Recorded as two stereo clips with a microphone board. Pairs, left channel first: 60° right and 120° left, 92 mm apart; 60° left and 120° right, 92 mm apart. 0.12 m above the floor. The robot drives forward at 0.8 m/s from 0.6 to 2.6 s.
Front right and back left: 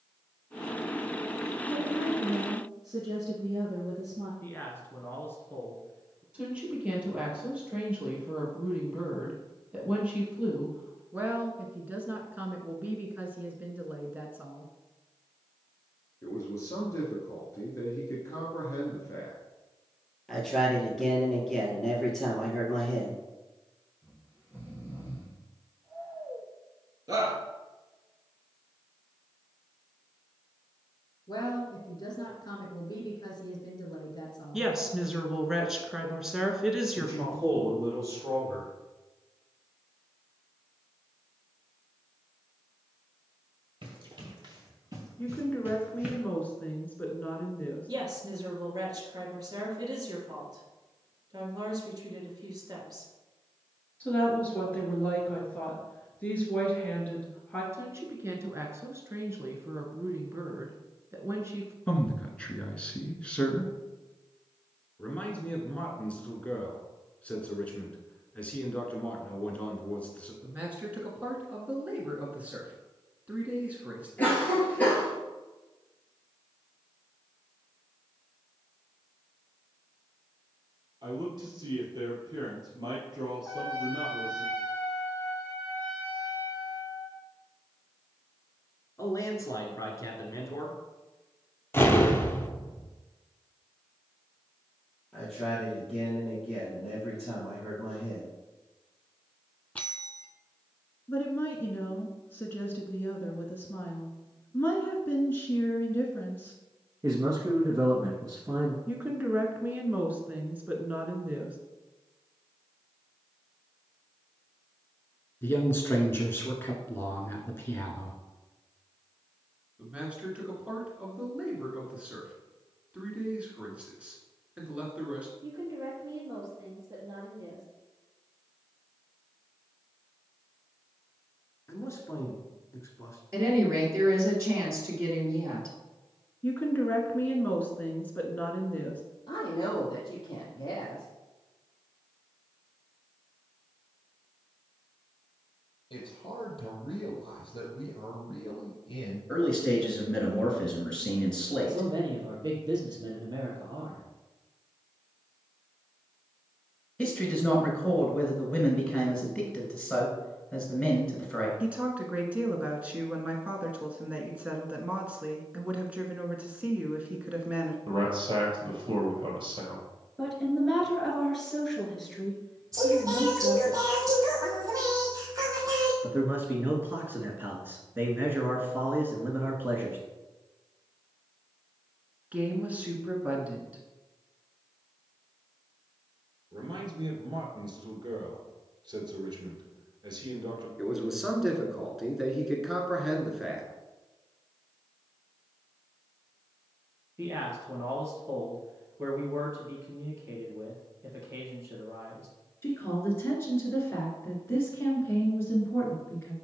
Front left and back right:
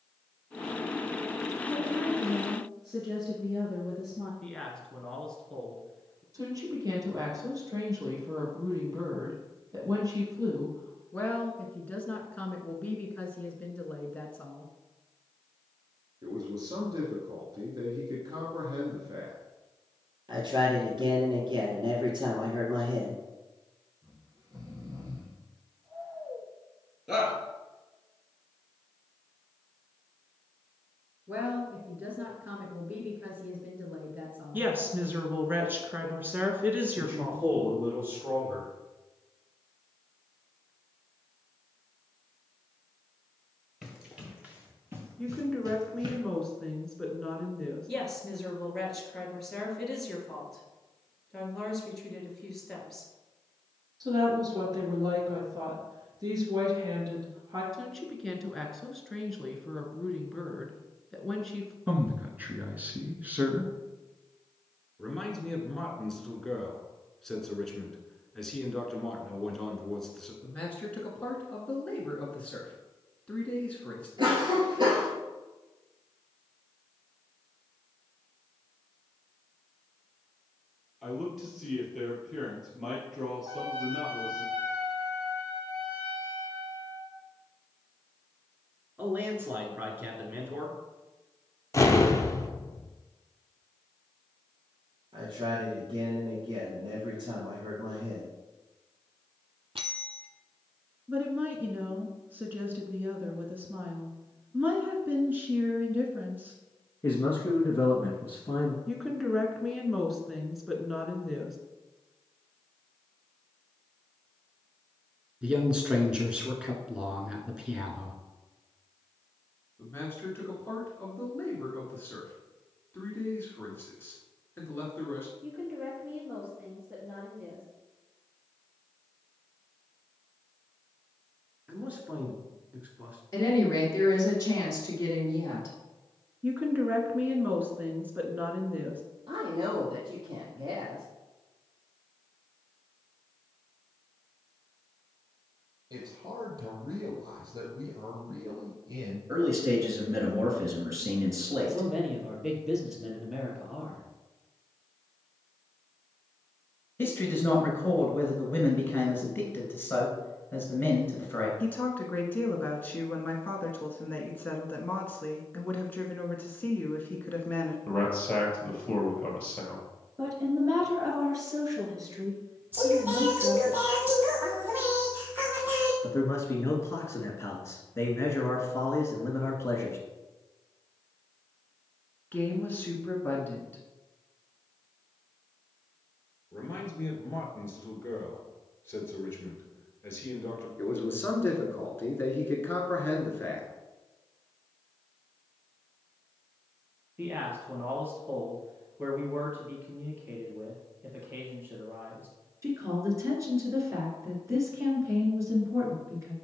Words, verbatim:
"Well," suggested the other with a smile. Soon she began to act so strangely for a brooding bird that when she flew, "Well, if he does not come, it will be because he has been delayed, that's all." It was with some difficulty that he could comprehend the fact. I tried it again and again, and every time I hurt my head. "Well, if he does not come, it will be because he has been delayed, that's all." Yes, miserable wretch, cried Morcerf, it is your Could you fault. pull a little stronger? You can direct me in most things, but not in this. Yes, miserable wretch, cried Morcerf, it is your fault. Danglars retreated a few steps. So that was what they were like, I thought. These white-handed, high... Soon she began to act so strangely for a brooding bird that when she... From the country, I see, sir. Reminds me of Martin's little girl, said Sir Richmond, as he and Doctor Martineau went on towards the... The master took a part of the labour of the serf. Three days, for instance. I looked to see if their appearance might draw some of the Nautilus's... A landslide, cried Captain Mentor. I tried it again and again, and every time I hurt my head. But it might, you know, suggested the other with a smile. Might have been sheer indifference. His muscular development was fine. You can direct me in most things, but not in this. The young strangers were kept long at the piano. The master took a part of the labour of the serf. Three days, for instance, and left the rest... You can direct me in most things, but not in this. I must find exhaust. At any rate, there is a chance to get him yet. You can direct me in most things, but not in this. I know that you can't guess. It's hard to realize that we are really in... Early stages of metamorphism are seen in slate. So many of our big businessmen in America are. History does not record whether the women became as addicted to soap as the men to the fragrance. He talked a great deal about you when my father told him that you'd settled at Maudsley and would have driven over to see you if he could have managed. The rat sagged to the floor without a sound. But in the matter of our social history, see no traces. But there must be no clocks in their palace. They measure our follies and limit our pleasures. Game was superabundant. Reminds me of Martin's little girl, said Sir Richmond, as he and Doctor... It was with some difficulty that he could comprehend the fact. He asked, when all was told, where we were to be communicated with, if occasion should arise. She called attention to the fact that this campaign was important because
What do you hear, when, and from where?
1.7 s a woman speaking: 120° left, 1.3 m; by 4.3 s 155° left, 1.6 m
4.4 s a man speaking: 15° right, 1.7 m
6.3 s a woman speaking: 165° right, 3 m
11.1 s a woman speaking: 95° left, 1.0 m
16.2 s a man speaking: 105° right, 1.7 m
20.3 s a man speaking: 145° right, 2.5 m
24.0 s snoring: 170° right, 3 m
27.1 s a shout: 155° left, 2 m
31.3 s a woman speaking: 60° right, 2 m
34.5 s a woman speaking: 160° right, 1.2 m
37.0 s a man speaking: 175° left, 3 m
43.8 s running footsteps: 155° left, 3 m; by 46.2 s 155° right, 2.5 m
45.2 s a woman speaking: 15° right, 1.3 m
47.9 s a woman speaking: 145° left, 2 m
54.0 s a woman speaking: 130° right, 2.0 m
57.7 s a woman speaking: 150° left, 1.2 m
61.9 s a man speaking: 110° right, 1.0 m
65.0 s a man speaking: 20° right, 1.3 m
70.4 s a man speaking: 95° left, 1.3 m
74.2 s a cough: 130° right, 2.5 m
81.0 s a man speaking: 150° left, 2.5 m
83.5 s a trumpet: 140° right, 2.0 m
89.0 s a man speaking: 70° right, 1.5 m
91.7 s an explosion: 5° left, 0.7 m
95.1 s a man speaking: 145° right, 2.5 m
99.8 s a bell: 135° right, 0.6 m
101.1 s a woman speaking: 85° right, 1.1 m
107.0 s a man speaking: 110° left, 1.3 m
108.9 s a woman speaking: 155° left, 1.1 m
115.4 s a man speaking: 60° right, 1.3 m
119.8 s a man speaking: 65° left, 1.8 m
125.4 s a woman speaking: 170° left, 3 m
131.7 s a man speaking: 70° right, 1.5 m
133.3 s a woman speaking: 90° left, 1.9 m
136.4 s a woman speaking: 95° right, 1.1 m
139.3 s a woman speaking: 100° right, 1.7 m
145.9 s a man speaking: 75° right, 2.5 m
149.3 s a man speaking: 135° right, 1.9 m
151.7 s a man speaking: 155° left, 2.5 m
157.0 s a man speaking: 20° left, 1.7 m
161.6 s a woman speaking: 80° left, 1.0 m
167.9 s a man speaking: 135° left, 2 m
170.2 s a woman speaking: 145° right, 2 m
172.7 s singing: 170° left, 1.9 m
176.0 s a man speaking: 80° left, 1.3 m
182.3 s a woman speaking: 80° left, 1.3 m
186.5 s a man speaking: 120° left, 1.9 m
190.8 s a man speaking: 40° left, 1.1 m
197.2 s a man speaking: 175° left, 2.5 m
202.6 s a woman speaking: 100° right, 2.0 m